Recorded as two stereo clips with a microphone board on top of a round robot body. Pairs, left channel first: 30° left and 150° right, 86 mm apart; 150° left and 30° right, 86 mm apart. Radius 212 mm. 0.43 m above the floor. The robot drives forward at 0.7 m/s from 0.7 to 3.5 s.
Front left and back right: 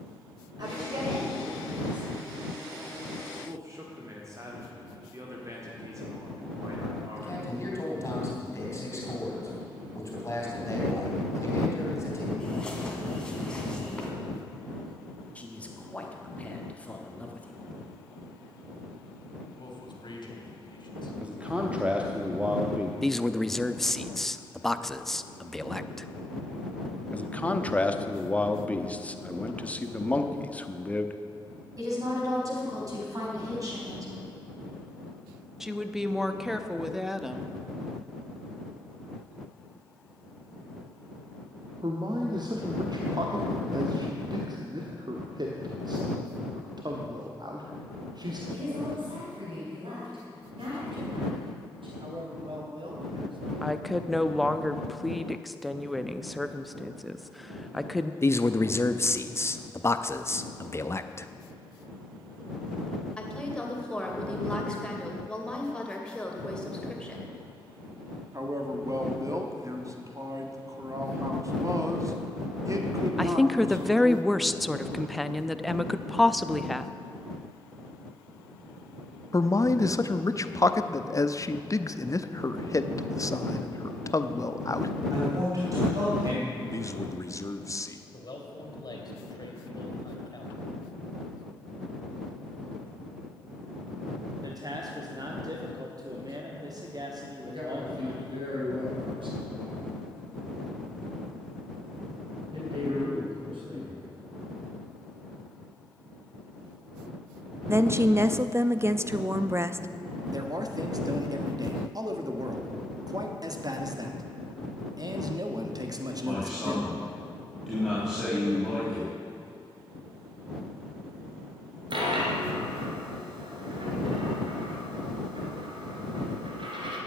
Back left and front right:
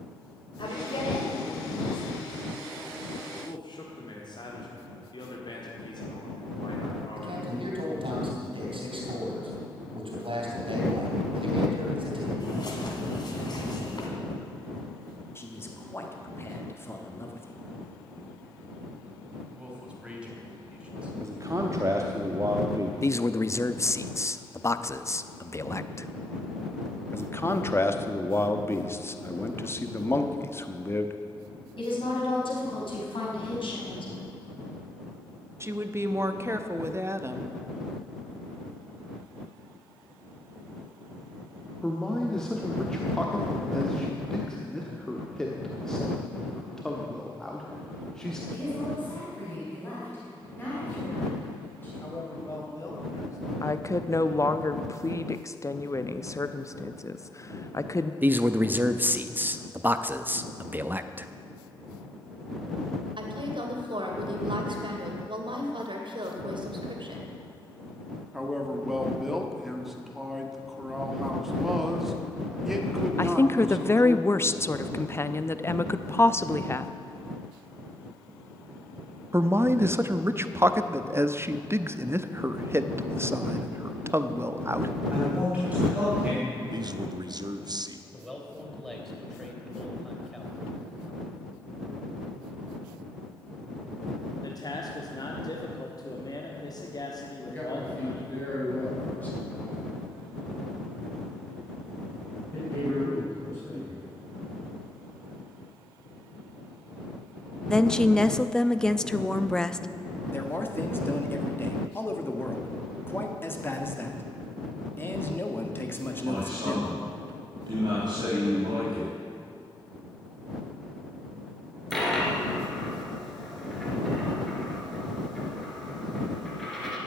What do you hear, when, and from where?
0.6 s a woman speaking: 175° left, 3 m
3.4 s a man speaking: 165° left, 2 m
7.2 s a man speaking: 30° right, 3 m
12.4 s a bird: 110° left, 2 m
15.3 s a man speaking: 100° left, 1.9 m
19.6 s a man speaking: 45° left, 2.5 m
21.2 s a man speaking: 75° right, 1.1 m
23.0 s a man speaking: 115° left, 0.8 m
27.1 s a man speaking: 100° left, 1.2 m
31.8 s a woman speaking: 165° left, 4 m
35.6 s a woman speaking: 65° right, 1.2 m
41.8 s a man speaking: 125° right, 1.4 m
48.5 s a woman speaking: 140° right, 4.5 m
52.0 s a man speaking: 155° right, 3 m
53.6 s a woman speaking: 120° left, 0.8 m
58.2 s a man speaking: 15° left, 0.8 m
63.2 s a woman speaking: 50° right, 2.5 m
68.3 s a man speaking: 115° right, 1.8 m
73.2 s a woman speaking: 120° left, 0.8 m
79.3 s a man speaking: 15° left, 0.9 m
85.1 s a man speaking: 100° right, 3.5 m
86.7 s a man speaking: 10° right, 1.1 m
88.1 s a man speaking: 65° left, 3.5 m
94.4 s a man speaking: straight behind, 1.5 m
97.4 s a man speaking: 135° right, 4.5 m
102.5 s a man speaking: 135° right, 4.5 m
107.7 s a woman speaking: 135° right, 0.8 m
110.3 s a man speaking: 155° right, 1.8 m
116.2 s a man speaking: 65° right, 4.5 m
121.9 s a dropped coin: 125° right, 2 m